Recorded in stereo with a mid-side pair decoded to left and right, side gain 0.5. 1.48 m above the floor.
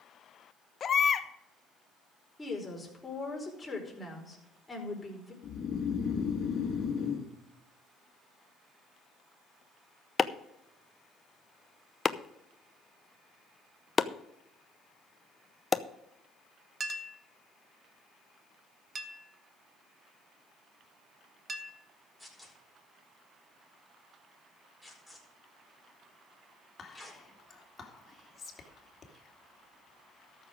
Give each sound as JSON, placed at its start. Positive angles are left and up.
{"t": 0.8, "sound": "a baby crying", "azimuth_deg": 45, "distance_m": 1.0}
{"t": 2.4, "sound": "a woman speaking", "azimuth_deg": 10, "distance_m": 4.5}
{"t": 5.4, "sound": "snoring", "azimuth_deg": 55, "distance_m": 2.0}
{"t": 10.2, "sound": "chopping", "azimuth_deg": 30, "distance_m": 0.6}
{"t": 16.8, "sound": "a clink", "azimuth_deg": -35, "distance_m": 1.2}
{"t": 22.2, "sound": "tearing paper", "azimuth_deg": -5, "distance_m": 4.5}
{"t": 26.8, "sound": "whispering", "azimuth_deg": 35, "distance_m": 3.0}